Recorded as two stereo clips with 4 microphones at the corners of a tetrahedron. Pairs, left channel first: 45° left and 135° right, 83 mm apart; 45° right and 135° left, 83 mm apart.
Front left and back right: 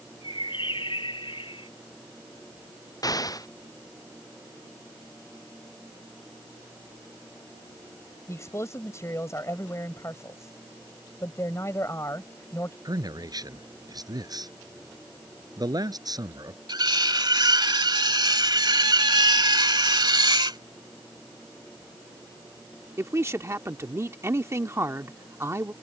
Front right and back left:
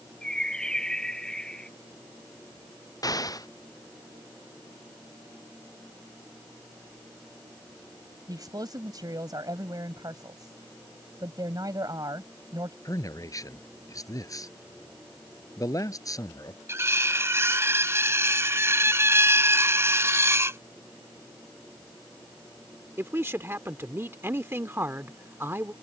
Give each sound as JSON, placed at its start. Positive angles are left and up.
{"t": 0.2, "sound": "a bird", "azimuth_deg": 35}
{"t": 3.0, "sound": "an explosion", "azimuth_deg": 0}
{"t": 8.3, "sound": "a man speaking", "azimuth_deg": 100}
{"t": 12.8, "sound": "a man speaking", "azimuth_deg": -95}
{"t": 16.7, "sound": "cutlery clinking", "azimuth_deg": -165}
{"t": 23.0, "sound": "a woman speaking", "azimuth_deg": -175}